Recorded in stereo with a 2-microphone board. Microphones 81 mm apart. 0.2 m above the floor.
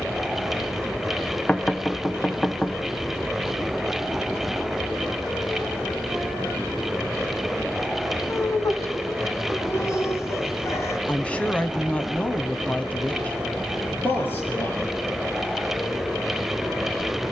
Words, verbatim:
I'm sure I do not know, replied the witch. False.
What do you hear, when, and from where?
1.5 s knocking: 10° left (ahead or behind), 0.9 m
8.3 s laughter: 35° left (ahead or behind), 2 m
11.1 s a woman speaking: 15° left (ahead or behind), 1.2 m
14.0 s a man speaking: 25° left (ahead or behind), 5 m